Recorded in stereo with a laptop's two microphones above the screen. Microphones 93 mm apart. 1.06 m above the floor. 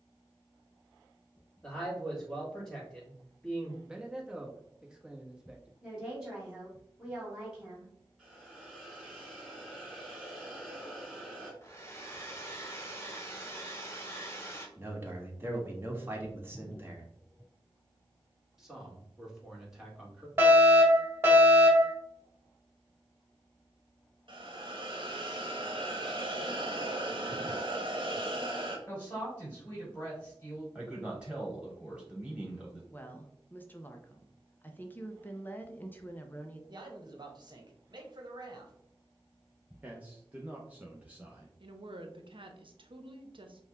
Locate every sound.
1.6 s a man speaking: 5° left (ahead or behind), 2 m
3.8 s a man speaking: 10° right (ahead or behind), 1.2 m
5.8 s a woman speaking: 5° right (ahead or behind), 2.5 m
8.2 s a hiss: 5° right (ahead or behind), 2.5 m
11.6 s a hair dryer: 25° left (ahead or behind), 1.1 m
14.8 s a man speaking: 25° right (ahead or behind), 1.5 m
18.6 s a man speaking: 5° right (ahead or behind), 2.0 m
20.4 s a fire alarm: 25° right (ahead or behind), 1.5 m
24.3 s a hiss: 60° right (ahead or behind), 0.9 m
28.9 s a woman speaking: 20° left (ahead or behind), 2.5 m
30.8 s a man speaking: 15° right (ahead or behind), 2.5 m
32.9 s a woman speaking: 20° left (ahead or behind), 0.6 m
36.7 s a man speaking: 50° right (ahead or behind), 1.0 m
39.8 s a man speaking: 15° right (ahead or behind), 0.8 m
41.6 s a woman speaking: 65° right (ahead or behind), 0.8 m